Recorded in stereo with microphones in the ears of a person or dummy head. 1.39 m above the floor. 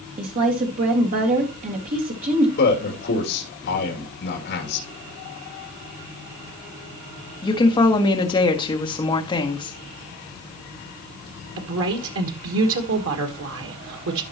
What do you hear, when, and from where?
0.2 s a woman speaking: 45° right (ahead or behind), 2 m
2.6 s a man speaking: 60° left (ahead or behind), 2.5 m
7.4 s a woman speaking: 25° left (ahead or behind), 1.3 m
11.6 s a woman speaking: 80° right, 1.2 m